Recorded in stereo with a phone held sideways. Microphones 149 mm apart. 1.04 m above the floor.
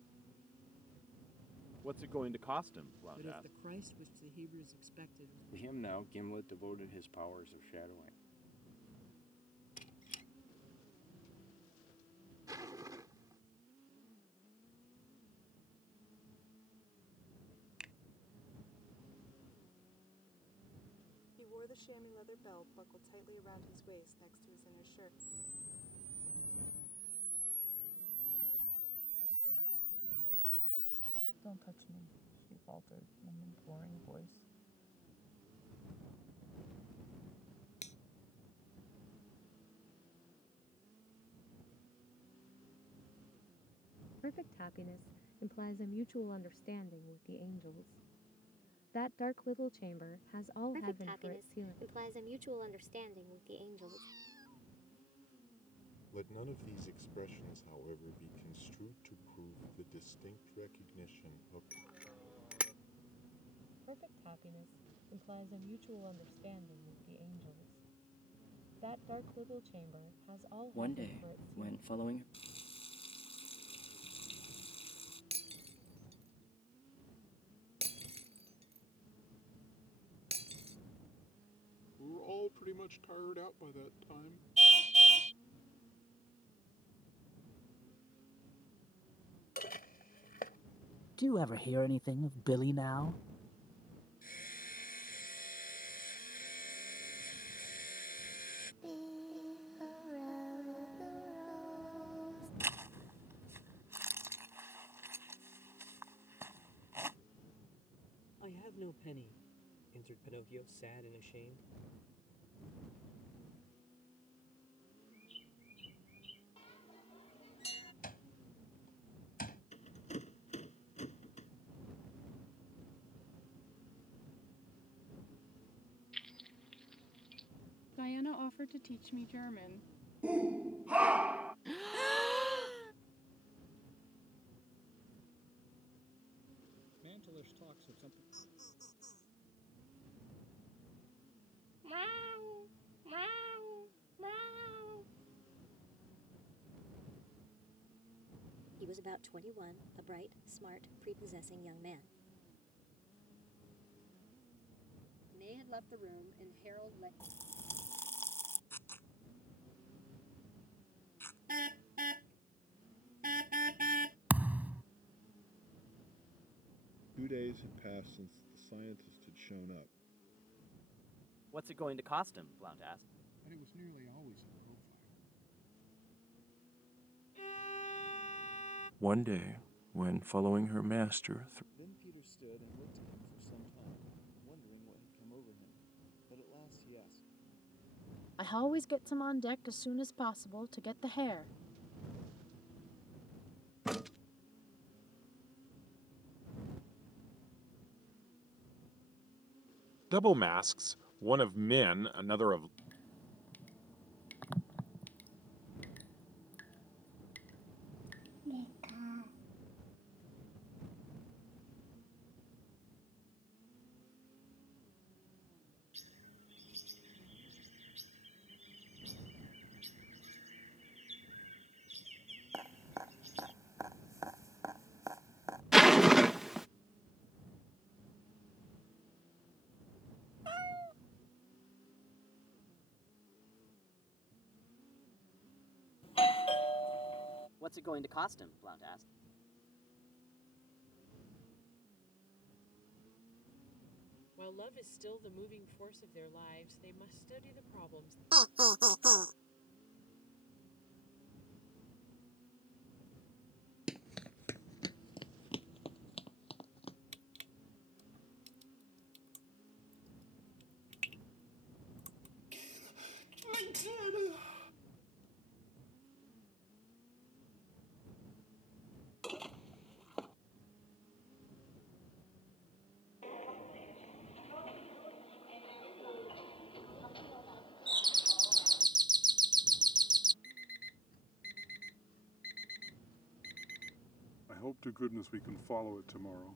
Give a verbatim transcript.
What's it going to cost him? But if the Christ which the Hebrews expected... To him now Gimlet devoted his powers of shadowing. He wore the chamois leather belt buckled tightly around his waist next to his inner shirt. Don't touch me, she faltered in an imploring voice. Perfect happiness implies a mutual understanding with the angels. That dark little chamber has all Perfect heaven for its ceiling. Implies a mutual understanding with the angels. Let none of these expressions, however, be construed to prove the distinct recognition of... Perfect happiness implies a mutual understanding with the angels. That dark little chamber has all One day, for its when following her... We were all pretty much tired out by that time. Do you ever hear anything of Billy now? I have no penny, answered Pinocchio, sad and ashamed. Diana offered to teach me German. Mantelish talks of something. Meow, meow, meow. He was about twenty-one, a bright, smart, prepossessing young man. May had left the room, and Harold let... Two days had passed since the scientist had shown up. What's it going to cost him? Blount asked. But it was nearly always in profile. One day, when following her master... Th then Peter stood and looked at him for some time, wondering what had come over him. But at last he asked, I always get him on deck as soon as possible to get the hair. Double masks, one of men, another of... What's it going to cost him? Blount asked. While love is still the moving force of their lives, they must study the problems. I hope to goodness we can follow it tomorrow.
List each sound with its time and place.
1.8 s a man speaking: 10° right (ahead or behind)
3.2 s a woman speaking: 65° right (ahead or behind)
5.5 s a man speaking: 60° left (ahead or behind)
9.8 s a squeak: 60° left (ahead or behind)
12.5 s a zipper: 25° right (ahead or behind)
17.8 s a finger snap: 5° right (ahead or behind)
21.4 s a woman speaking: 35° left (ahead or behind)
25.2 s a camera shutter: 40° right (ahead or behind)
31.4 s a woman speaking: 15° left (ahead or behind)
37.8 s a finger snap: 50° left (ahead or behind)
44.2 s a woman speaking: 75° left (ahead or behind)
50.7 s a woman speaking: 60° right (ahead or behind)
53.8 s a cat meowing: 25° right (ahead or behind)
56.1 s a man speaking: 60° left (ahead or behind)
61.7 s a bicycle bell: 10° right (ahead or behind)
63.9 s a woman speaking: 45° right (ahead or behind)
70.7 s a man speaking: 70° left (ahead or behind)
72.3 s a running tap: 40° left (ahead or behind)
75.3 s breaking glass: 40° right (ahead or behind)
82.0 s a man speaking: 55° left (ahead or behind)
84.6 s a car horn: 55° right (ahead or behind)
89.6 s dishes clattering: 80° left
91.2 s a man speaking: 25° left (ahead or behind)
94.2 s hammering: 70° left (ahead or behind)
98.8 s singing: centre (ahead or behind)
102.6 s a zipper: 15° right (ahead or behind)
108.4 s a man speaking: 60° left (ahead or behind)
115.1 s a bird: 50° left (ahead or behind)
116.6 s a bell: 40° left (ahead or behind)
118.0 s an alarm clock: 80° left
119.7 s a rattle: 50° left (ahead or behind)
126.1 s keys jangling: 5° left (ahead or behind)
128.0 s a woman speaking: 70° left (ahead or behind)
130.2 s a shout: 10° right (ahead or behind)
131.7 s a gasp: centre (ahead or behind)
137.0 s a man speaking: 45° right (ahead or behind)
138.3 s laughter: 50° left (ahead or behind)
141.8 s a cat meowing: 40° right (ahead or behind)
148.8 s a woman speaking: 60° right (ahead or behind)
155.3 s a woman speaking: 65° right (ahead or behind)
157.2 s a pop: 15° left (ahead or behind)
158.7 s tearing paper: 15° left (ahead or behind)
161.5 s a car horn: 70° right (ahead or behind)
164.3 s a thud: 10° right (ahead or behind)
167.2 s a man speaking: 60° right (ahead or behind)
171.5 s a man speaking: 15° right (ahead or behind)
173.4 s a man speaking: 80° right
177.3 s a violin: 55° left (ahead or behind)
179.0 s a man speaking: 15° right (ahead or behind)
181.7 s a man speaking: 35° left (ahead or behind)
188.4 s a woman speaking: 30° left (ahead or behind)
193.8 s a crack: 5° right (ahead or behind)
200.1 s a man speaking: 30° right (ahead or behind)
202.8 s dripping: 10° left (ahead or behind)
208.2 s a child speaking: 50° right (ahead or behind)
215.9 s a bird: 50° right (ahead or behind)
222.5 s dripping: 20° right (ahead or behind)
225.7 s a zipper: 5° right (ahead or behind)
230.4 s a cat meowing: 30° right (ahead or behind)
236.0 s a doorbell: 40° left (ahead or behind)
237.6 s a man speaking: 25° left (ahead or behind)
244.4 s a woman speaking: 65° left (ahead or behind)
248.3 s laughter: 35° right (ahead or behind)
253.9 s running footsteps: 5° right (ahead or behind); by 257.0 s 40° left (ahead or behind)
257.1 s crushing: 50° right (ahead or behind)
262.5 s a sneeze: 50° right (ahead or behind)
269.2 s dishes clattering: centre (ahead or behind)
273.2 s footsteps: 50° left (ahead or behind); by 278.9 s 30° left (ahead or behind)
277.9 s a doorbell: 30° right (ahead or behind)
280.4 s an alarm clock: 80° left
284.5 s a man speaking: 20° left (ahead or behind)